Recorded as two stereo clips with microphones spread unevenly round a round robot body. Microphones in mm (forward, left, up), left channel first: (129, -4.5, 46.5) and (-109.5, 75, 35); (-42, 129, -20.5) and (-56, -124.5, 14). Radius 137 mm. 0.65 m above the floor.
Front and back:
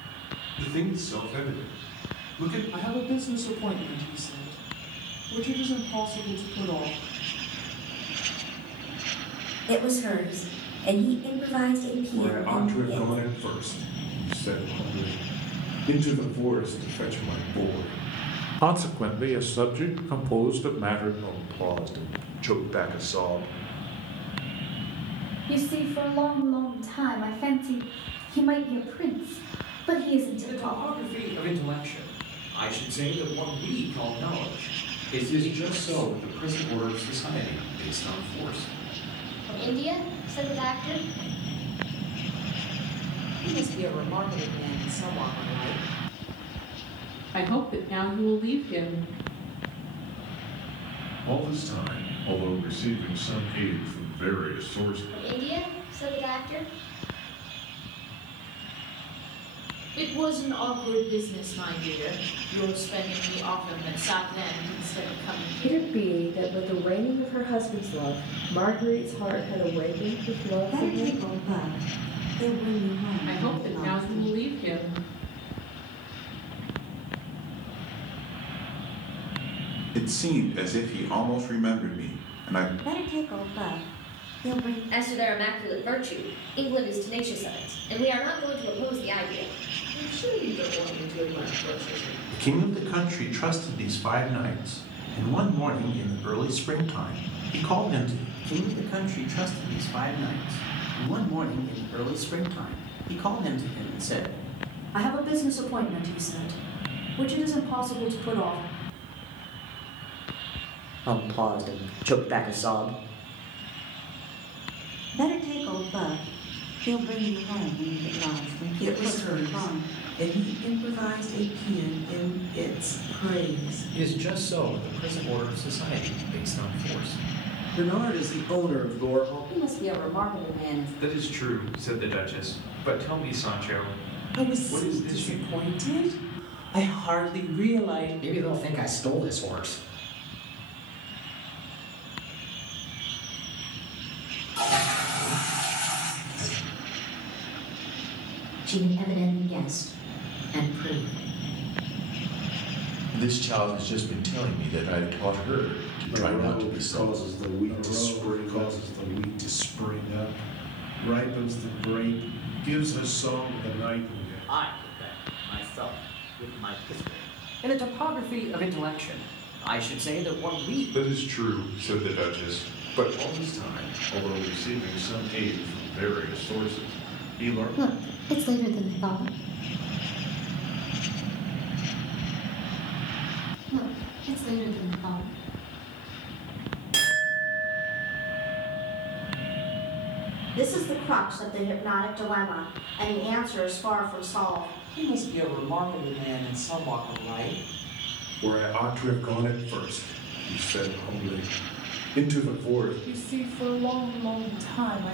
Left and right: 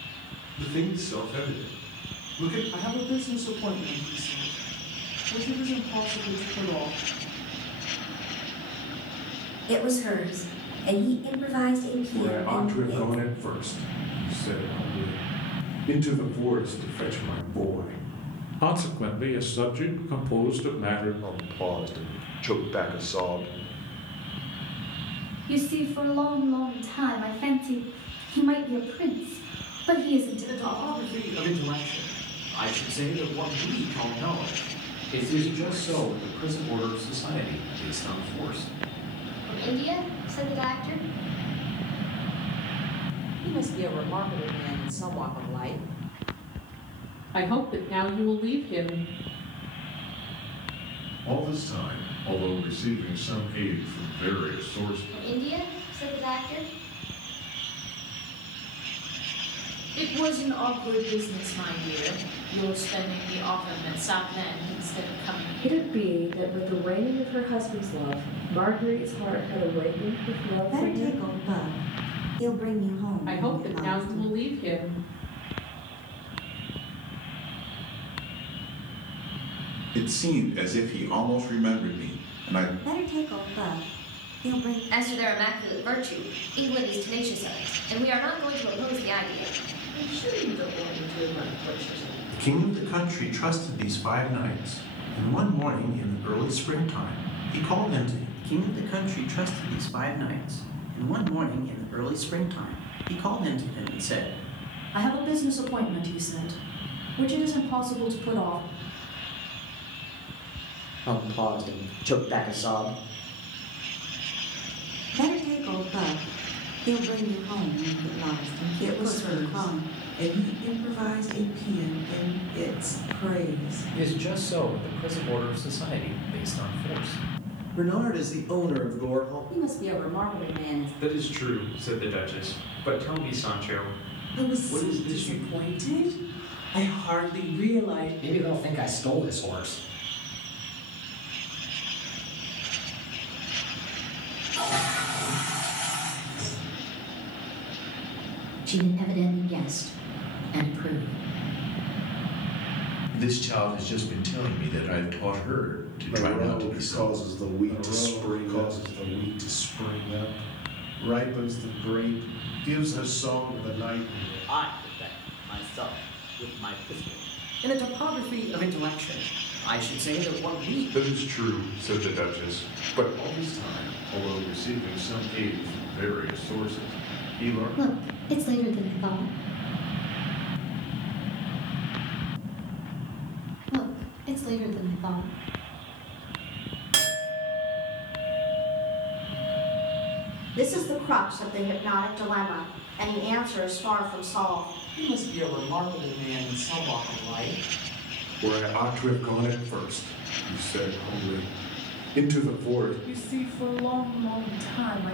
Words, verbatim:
The thing's self-evident. Look at... I have a business appointment, he said, which it is impossible to put off. It was hers, and he improvised in piano. Well, I ought to have gone in first, he said humbly, into the forest to fetch my boy. Consequently, a subject composed of matter. Norman paused and choked back a sob. You see, for a long, long time, I fancied he might be a prince, but he isn't. The topography of intellection, I should say that what we call knowledge, it is just so with the present order of society, based on force. From India, said the doctor. He must be a remarkable man in some walk of life. I hope that now you will leave him. All this time, although receiving some aid from various sources. From India, said the doctor. It was an awkward business, my dear. Your spending the autumn at Southland instead of coming here. Could it be that with the waning of her husband's love, Marguerite's heart had awakened with love for him? They'll bring you home. I hope that now you will leave him. It seemed as if he almost remembered me, and I... Better take old love. They'll bring... As to their immaculate virtue, England is tenacious of it, and we are not going to oppose the idea. I'm sure you don't want to do much, Rochester. The king of the country trusted these five knights, and one morning in the early springtime, he called them to him. The king of the country trusted these five knights, and one morning in the early springtime, he called them to him and said, I have a business appointment, he said, which it is impossible to put off. Helen paused and choked back a sob. Better take old Buck. He'll bring you home when it lies. It was hers, and he improvised a paean in its praise. It is just so with the present order of society, based on force. Bernard is the owner of Gore Hall. He must be a remarkable man. That is true, said the Duchess. But tell me, Sancho, I was so disappointed. I hardly realized. Maybe they'll think I stole his horse. She had evidently guessed and proved. This child has just been telling me that I've taught her to try not to be sold. Causes the wheat to spring causes the wheat to spring up, ripens the grape, gives her song of the night. I protect myself with my pistol. In the topography of intellection, I should say that what we... That is true, said the Duchess. But all this time, although receiving some aid from various sources, he learned... Look, it's later than I thought. Look, it's later than I thought. This is the crux of the hypnotic dilemma, and the answer is far from solved. He must be a remarkable man in some walk of life. Where I ought to have gone at first, he said humbly, into the forest. You see, for a long, long time, I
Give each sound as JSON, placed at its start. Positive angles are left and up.
{"t": 0.6, "sound": "a man speaking", "azimuth_deg": 20, "distance_m": 1.8}
{"t": 2.7, "sound": "a woman speaking", "azimuth_deg": 25, "distance_m": 1.1}
{"t": 9.7, "sound": "a woman speaking", "azimuth_deg": 65, "distance_m": 1.5}
{"t": 12.1, "sound": "a man speaking", "azimuth_deg": 40, "distance_m": 0.8}
{"t": 18.6, "sound": "a man speaking", "azimuth_deg": 90, "distance_m": 0.6}
{"t": 21.2, "sound": "a man speaking", "azimuth_deg": 165, "distance_m": 0.7}
{"t": 25.5, "sound": "a woman speaking", "azimuth_deg": -95, "distance_m": 1.2}
{"t": 30.4, "sound": "a man speaking", "azimuth_deg": 35, "distance_m": 1.6}
{"t": 35.3, "sound": "a man speaking", "azimuth_deg": -10, "distance_m": 1.3}
{"t": 39.5, "sound": "a woman speaking", "azimuth_deg": 70, "distance_m": 1.5}
{"t": 43.4, "sound": "a woman speaking", "azimuth_deg": 170, "distance_m": 0.8}
{"t": 47.3, "sound": "a woman speaking", "azimuth_deg": 30, "distance_m": 1.4}
{"t": 51.2, "sound": "a man speaking", "azimuth_deg": 15, "distance_m": 1.6}
{"t": 55.1, "sound": "a woman speaking", "azimuth_deg": 45, "distance_m": 1.6}
{"t": 60.0, "sound": "a woman speaking", "azimuth_deg": -85, "distance_m": 1.2}
{"t": 65.6, "sound": "a woman speaking", "azimuth_deg": -45, "distance_m": 0.6}
{"t": 70.7, "sound": "a woman speaking", "azimuth_deg": -130, "distance_m": 1.3}
{"t": 73.3, "sound": "a woman speaking", "azimuth_deg": 10, "distance_m": 1.4}
{"t": 80.0, "sound": "a man speaking", "azimuth_deg": -115, "distance_m": 0.7}
{"t": 82.8, "sound": "a woman speaking", "azimuth_deg": -105, "distance_m": 0.7}
{"t": 84.9, "sound": "a woman speaking", "azimuth_deg": -80, "distance_m": 0.8}
{"t": 89.9, "sound": "a woman speaking", "azimuth_deg": 20, "distance_m": 1.9}
{"t": 92.3, "sound": "a man speaking", "azimuth_deg": 75, "distance_m": 1.3}
{"t": 98.4, "sound": "a man speaking", "azimuth_deg": -130, "distance_m": 1.0}
{"t": 104.9, "sound": "a woman speaking", "azimuth_deg": -130, "distance_m": 1.0}
{"t": 111.1, "sound": "a man speaking", "azimuth_deg": 100, "distance_m": 0.6}
{"t": 115.1, "sound": "a woman speaking", "azimuth_deg": -105, "distance_m": 0.9}
{"t": 118.8, "sound": "a woman speaking", "azimuth_deg": 10, "distance_m": 1.6}
{"t": 124.0, "sound": "a man speaking", "azimuth_deg": 150, "distance_m": 0.7}
{"t": 127.8, "sound": "a man speaking", "azimuth_deg": 35, "distance_m": 1.4}
{"t": 129.5, "sound": "a woman speaking", "azimuth_deg": 35, "distance_m": 1.5}
{"t": 131.0, "sound": "a man speaking", "azimuth_deg": 25, "distance_m": 1.8}
{"t": 134.4, "sound": "a woman speaking", "azimuth_deg": 75, "distance_m": 1.2}
{"t": 138.2, "sound": "a man speaking", "azimuth_deg": 70, "distance_m": 1.8}
{"t": 144.6, "sound": "a toilet flushing", "azimuth_deg": 5, "distance_m": 0.8}
{"t": 148.7, "sound": "a woman speaking", "azimuth_deg": -105, "distance_m": 1.2}
{"t": 153.1, "sound": "a man speaking", "azimuth_deg": 100, "distance_m": 0.9}
{"t": 156.1, "sound": "a man speaking", "azimuth_deg": -125, "distance_m": 1.0}
{"t": 157.7, "sound": "a man speaking", "azimuth_deg": 10, "distance_m": 1.4}
{"t": 164.5, "sound": "a man speaking", "azimuth_deg": 165, "distance_m": 0.6}
{"t": 167.6, "sound": "a man speaking", "azimuth_deg": -120, "distance_m": 0.7}
{"t": 170.9, "sound": "a man speaking", "azimuth_deg": 180, "distance_m": 1.0}
{"t": 173.2, "sound": "a man speaking", "azimuth_deg": 70, "distance_m": 1.1}
{"t": 177.8, "sound": "a woman speaking", "azimuth_deg": 55, "distance_m": 0.7}
{"t": 183.7, "sound": "a woman speaking", "azimuth_deg": -160, "distance_m": 1.3}
{"t": 186.9, "sound": "a clink", "azimuth_deg": -80, "distance_m": 0.7}
{"t": 190.6, "sound": "a woman speaking", "azimuth_deg": -60, "distance_m": 1.1}
{"t": 195.0, "sound": "a woman speaking", "azimuth_deg": 60, "distance_m": 2.0}
{"t": 198.4, "sound": "a man speaking", "azimuth_deg": -145, "distance_m": 1.0}
{"t": 203.1, "sound": "a woman speaking", "azimuth_deg": 105, "distance_m": 0.9}